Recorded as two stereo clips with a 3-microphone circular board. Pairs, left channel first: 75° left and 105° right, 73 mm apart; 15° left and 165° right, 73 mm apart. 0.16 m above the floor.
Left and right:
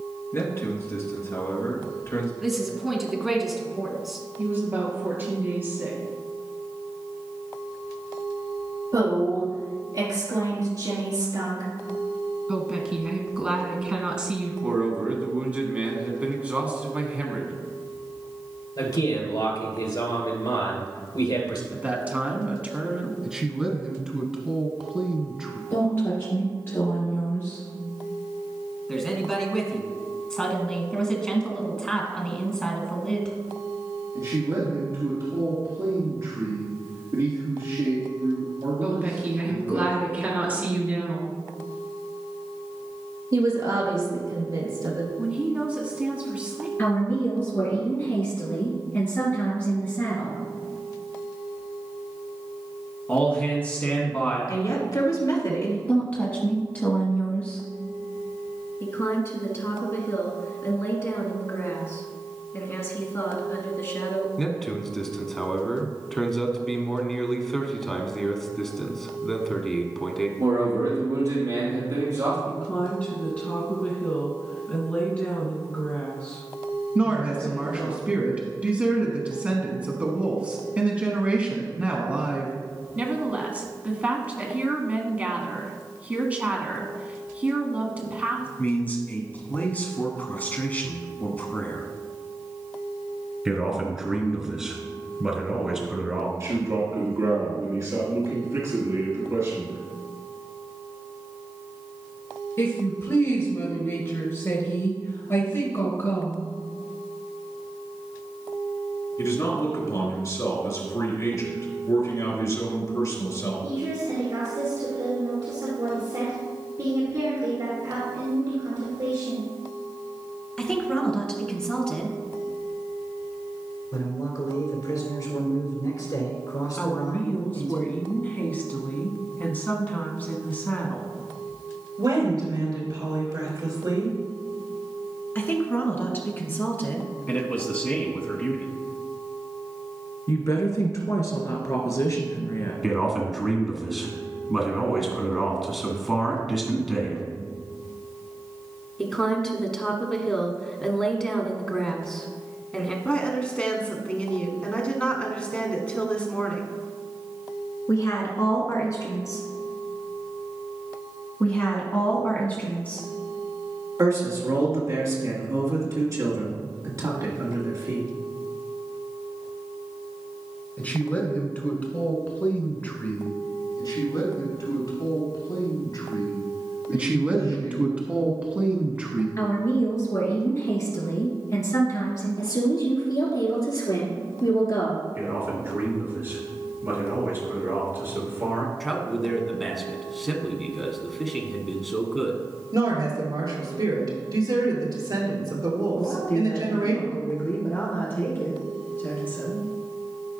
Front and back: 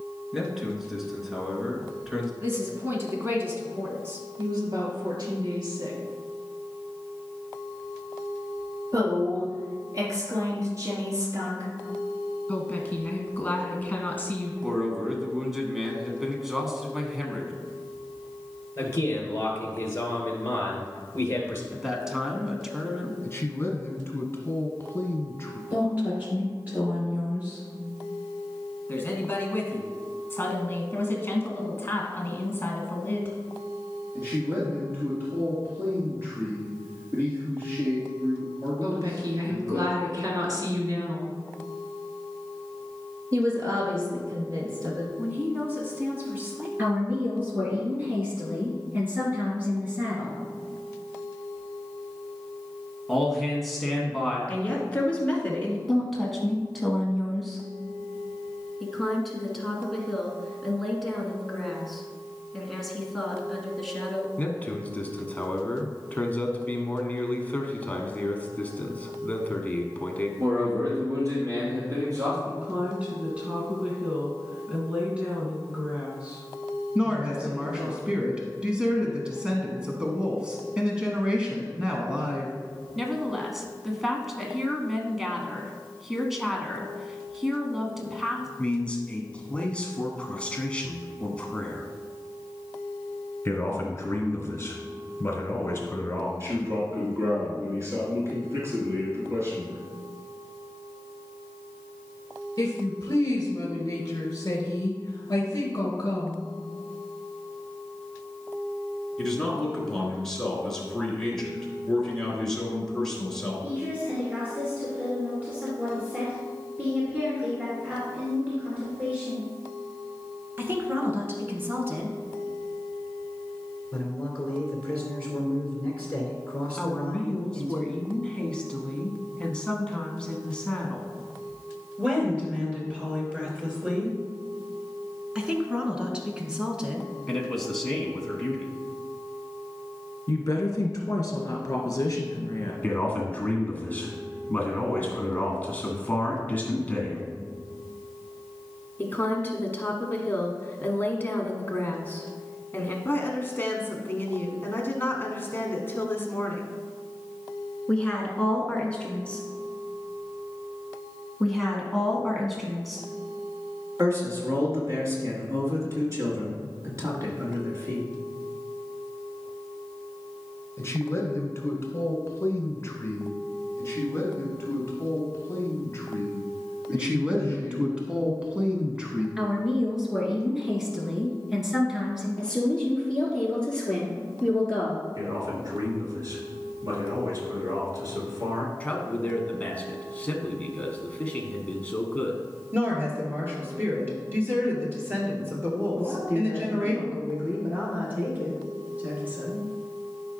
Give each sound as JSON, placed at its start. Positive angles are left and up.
{"t": 0.3, "sound": "a man speaking", "azimuth_deg": 110, "distance_m": 2.0}
{"t": 2.4, "sound": "a woman speaking", "azimuth_deg": 170, "distance_m": 1.6}
{"t": 4.4, "sound": "a woman speaking", "azimuth_deg": -160, "distance_m": 3.0}
{"t": 8.9, "sound": "a woman speaking", "azimuth_deg": -130, "distance_m": 3.5}
{"t": 12.5, "sound": "a woman speaking", "azimuth_deg": -35, "distance_m": 1.5}
{"t": 14.6, "sound": "a man speaking", "azimuth_deg": -90, "distance_m": 1.3}
{"t": 18.8, "sound": "a man speaking", "azimuth_deg": 65, "distance_m": 2.5}
{"t": 21.7, "sound": "a man speaking", "azimuth_deg": -95, "distance_m": 1.1}
{"t": 23.2, "sound": "a man speaking", "azimuth_deg": -30, "distance_m": 1.4}
{"t": 25.7, "sound": "a woman speaking", "azimuth_deg": 130, "distance_m": 3.5}
{"t": 28.9, "sound": "a man speaking", "azimuth_deg": -5, "distance_m": 1.5}
{"t": 30.3, "sound": "a woman speaking", "azimuth_deg": 5, "distance_m": 1.6}
{"t": 34.1, "sound": "a man speaking", "azimuth_deg": -115, "distance_m": 2.0}
{"t": 38.8, "sound": "a woman speaking", "azimuth_deg": -165, "distance_m": 3.0}
{"t": 43.3, "sound": "a woman speaking", "azimuth_deg": -130, "distance_m": 2.5}
{"t": 45.2, "sound": "a woman speaking", "azimuth_deg": -150, "distance_m": 1.8}
{"t": 46.8, "sound": "a woman speaking", "azimuth_deg": 135, "distance_m": 2.5}
{"t": 53.1, "sound": "a man speaking", "azimuth_deg": 100, "distance_m": 1.5}
{"t": 54.5, "sound": "a woman speaking", "azimuth_deg": 85, "distance_m": 2.0}
{"t": 55.9, "sound": "a woman speaking", "azimuth_deg": 100, "distance_m": 1.2}
{"t": 58.8, "sound": "a woman speaking", "azimuth_deg": 105, "distance_m": 2.0}
{"t": 64.4, "sound": "a man speaking", "azimuth_deg": -5, "distance_m": 1.0}
{"t": 70.4, "sound": "a man speaking", "azimuth_deg": -130, "distance_m": 3.5}
{"t": 72.5, "sound": "a woman speaking", "azimuth_deg": 135, "distance_m": 1.6}
{"t": 77.0, "sound": "a woman speaking", "azimuth_deg": -120, "distance_m": 1.0}
{"t": 83.0, "sound": "a woman speaking", "azimuth_deg": -85, "distance_m": 1.1}
{"t": 88.6, "sound": "a man speaking", "azimuth_deg": 60, "distance_m": 1.0}
{"t": 93.5, "sound": "a man speaking", "azimuth_deg": -30, "distance_m": 1.2}
{"t": 96.4, "sound": "a man speaking", "azimuth_deg": -130, "distance_m": 2.5}
{"t": 102.6, "sound": "a woman speaking", "azimuth_deg": 50, "distance_m": 1.7}
{"t": 109.2, "sound": "a man speaking", "azimuth_deg": 95, "distance_m": 2.5}
{"t": 113.6, "sound": "a woman speaking", "azimuth_deg": -105, "distance_m": 2.0}
{"t": 120.6, "sound": "a woman speaking", "azimuth_deg": 150, "distance_m": 1.5}
{"t": 123.9, "sound": "a man speaking", "azimuth_deg": 80, "distance_m": 3.0}
{"t": 126.8, "sound": "a woman speaking", "azimuth_deg": 70, "distance_m": 1.1}
{"t": 132.0, "sound": "a woman speaking", "azimuth_deg": -100, "distance_m": 2.5}
{"t": 135.3, "sound": "a woman speaking", "azimuth_deg": 120, "distance_m": 1.3}
{"t": 137.3, "sound": "a man speaking", "azimuth_deg": 90, "distance_m": 1.1}
{"t": 140.3, "sound": "a woman speaking", "azimuth_deg": 45, "distance_m": 2.0}
{"t": 142.8, "sound": "a man speaking", "azimuth_deg": -15, "distance_m": 1.8}
{"t": 149.0, "sound": "a woman speaking", "azimuth_deg": 0, "distance_m": 1.1}
{"t": 153.1, "sound": "a woman speaking", "azimuth_deg": 20, "distance_m": 1.1}
{"t": 157.9, "sound": "a woman speaking", "azimuth_deg": 85, "distance_m": 1.4}
{"t": 161.4, "sound": "a woman speaking", "azimuth_deg": 105, "distance_m": 1.3}
{"t": 164.0, "sound": "a man speaking", "azimuth_deg": -130, "distance_m": 2.5}
{"t": 170.8, "sound": "a man speaking", "azimuth_deg": 20, "distance_m": 1.3}
{"t": 173.8, "sound": "a man speaking", "azimuth_deg": 70, "distance_m": 3.5}
{"t": 176.9, "sound": "a man speaking", "azimuth_deg": -120, "distance_m": 1.0}
{"t": 179.4, "sound": "a woman speaking", "azimuth_deg": 110, "distance_m": 1.9}
{"t": 182.4, "sound": "a woman speaking", "azimuth_deg": 90, "distance_m": 3.0}
{"t": 185.2, "sound": "a man speaking", "azimuth_deg": -155, "distance_m": 2.5}
{"t": 188.8, "sound": "a man speaking", "azimuth_deg": -15, "distance_m": 1.1}
{"t": 192.7, "sound": "a woman speaking", "azimuth_deg": -110, "distance_m": 2.5}
{"t": 196.0, "sound": "a man speaking", "azimuth_deg": 130, "distance_m": 3.0}